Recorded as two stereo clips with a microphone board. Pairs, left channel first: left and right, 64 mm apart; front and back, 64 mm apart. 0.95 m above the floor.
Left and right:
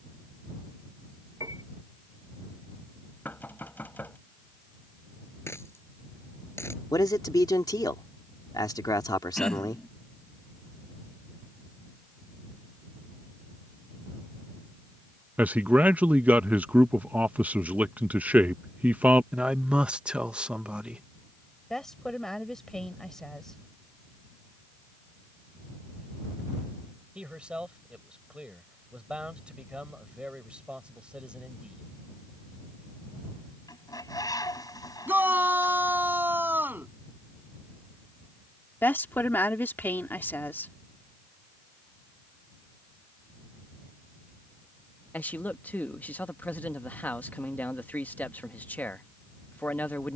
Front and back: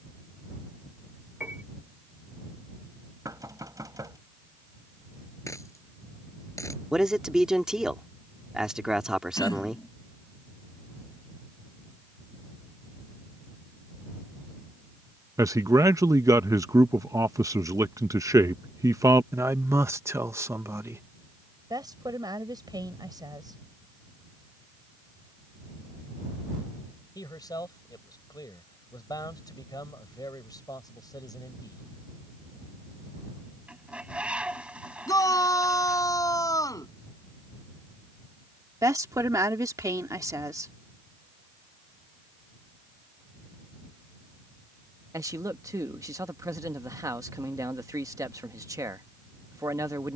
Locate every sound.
1.4 s a piano: 115° right
3.2 s knocking: 150° left
5.5 s a dropped coin: 40° left
6.9 s a man speaking: 100° left
9.4 s throat clearing: 10° left
15.4 s a man speaking: 155° right
19.3 s a man speaking: 155° right
21.7 s a woman speaking: 175° left
27.1 s a man speaking: 15° right
33.7 s a bird: 105° left
35.1 s a shout: 30° right
38.8 s a woman speaking: 145° left
45.1 s a man speaking: 150° left